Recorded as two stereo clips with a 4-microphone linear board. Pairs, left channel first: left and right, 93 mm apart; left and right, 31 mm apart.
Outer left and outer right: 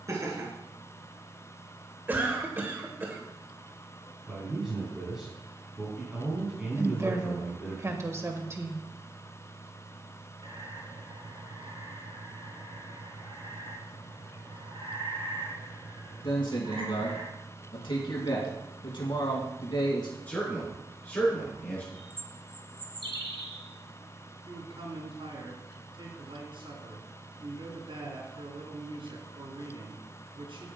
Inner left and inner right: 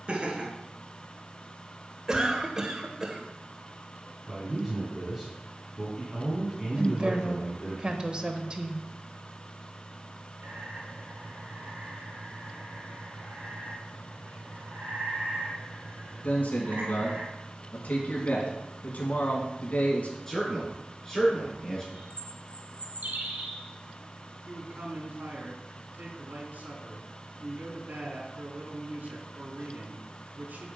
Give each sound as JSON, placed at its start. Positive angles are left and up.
{"t": 0.1, "sound": "laughter", "side_deg": -35, "distance_m": 3.5}
{"t": 2.1, "sound": "a cough", "side_deg": -20, "distance_m": 1.3}
{"t": 4.3, "sound": "a man speaking", "side_deg": -5, "distance_m": 3.5}
{"t": 6.8, "sound": "a woman speaking", "side_deg": -30, "distance_m": 1.3}
{"t": 10.4, "sound": "a bird", "side_deg": -70, "distance_m": 3.0}
{"t": 16.2, "sound": "a man speaking", "side_deg": 60, "distance_m": 3.0}
{"t": 20.3, "sound": "a man speaking", "side_deg": 15, "distance_m": 5.5}
{"t": 21.9, "sound": "a bird", "side_deg": -60, "distance_m": 2.0}
{"t": 24.5, "sound": "a man speaking", "side_deg": -70, "distance_m": 3.0}